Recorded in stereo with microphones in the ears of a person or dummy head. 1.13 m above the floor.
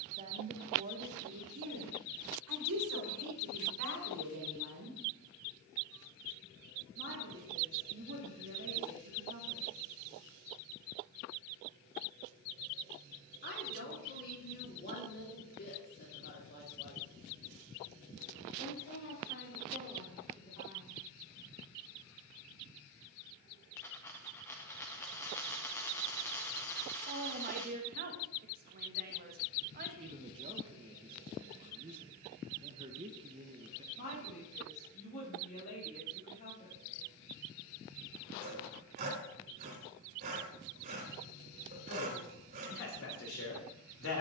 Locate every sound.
0.2 s a woman speaking: 45° right (ahead or behind), 1.4 m
1.5 s a woman speaking: 85° right, 2.5 m
7.0 s a woman speaking: 65° right (ahead or behind), 1.7 m
13.4 s a woman speaking: 60° left (ahead or behind), 2.5 m
18.6 s a woman speaking: 70° left (ahead or behind), 5.5 m
23.8 s a dropped coin: 5° left (ahead or behind), 0.8 m
27.1 s a woman speaking: 50° right (ahead or behind), 1.3 m
30.0 s a man speaking: 20° right (ahead or behind), 0.6 m
33.9 s a woman speaking: 50° left (ahead or behind), 6 m
38.4 s sawing: 35° right (ahead or behind), 2.5 m
41.9 s a man speaking: 65° left (ahead or behind), 2.5 m